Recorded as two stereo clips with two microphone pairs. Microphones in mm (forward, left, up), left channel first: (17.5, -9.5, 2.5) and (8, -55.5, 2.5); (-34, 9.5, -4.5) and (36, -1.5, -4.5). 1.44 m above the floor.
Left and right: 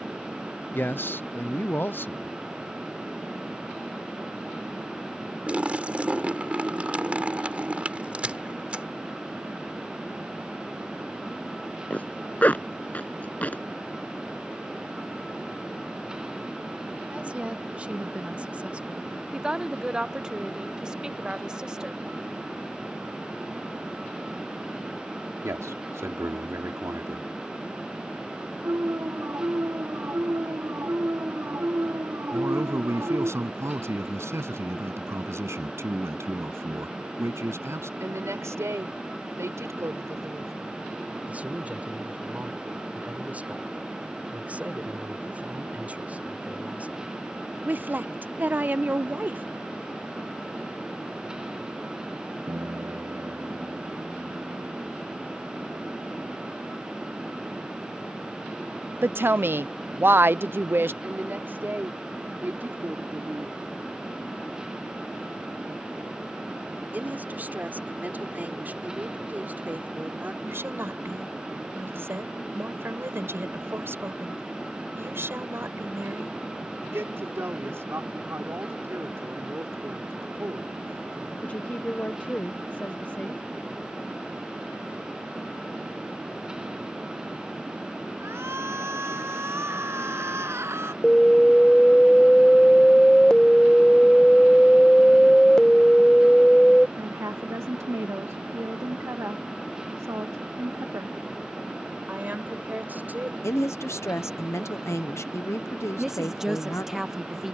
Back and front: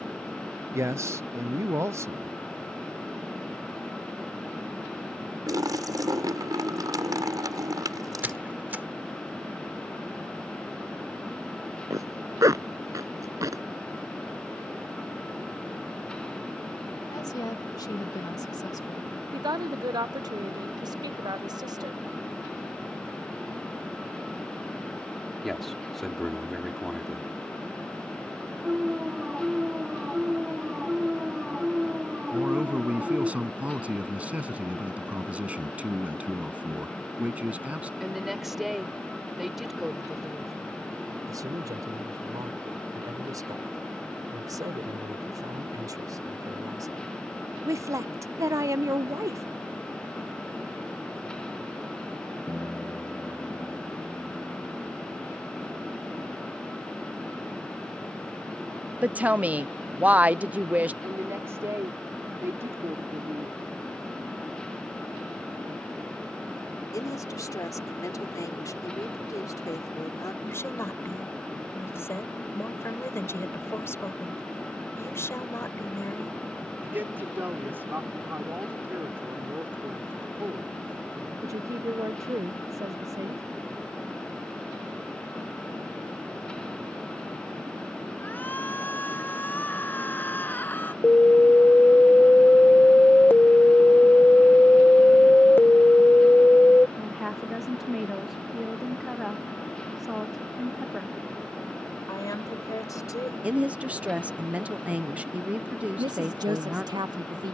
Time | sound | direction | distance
0.7 | a man speaking | 35° left | ?
5.5 | a splash | 40° right | ?
8.2 | a squeak | 55° right | ?
11.9 | a zipper | 25° left | ?
17.1 | a woman speaking | 165° right | ?
19.3 | a woman speaking | 30° right | ?
25.4 | a man speaking | 100° right | ?
28.6 | an alarm | 90° right | ?
32.3 | a man speaking | 80° right | ?
38.0 | a woman speaking | 95° right | ?
41.3 | a man speaking | 45° right | ?
47.6 | a woman speaking | 55° right | ?
52.5 | a piano | 115° right | ?
59.0 | a woman speaking | 75° right | ?
61.0 | a woman speaking | 60° right | ?
66.9 | a woman speaking | 155° right | ?
70.4 | a woman speaking | 135° right | ?
76.8 | a man speaking | 70° right | ?
81.4 | a woman speaking | 25° left | ?
88.2 | a shout | 125° right | ?
91.0 | an alarm | 140° left | ?
97.0 | a woman speaking | 95° right | ?
102.1 | a woman speaking | 155° right | ?
103.4 | a woman speaking | 60° left | ?
106.0 | a woman speaking | 20° right | ?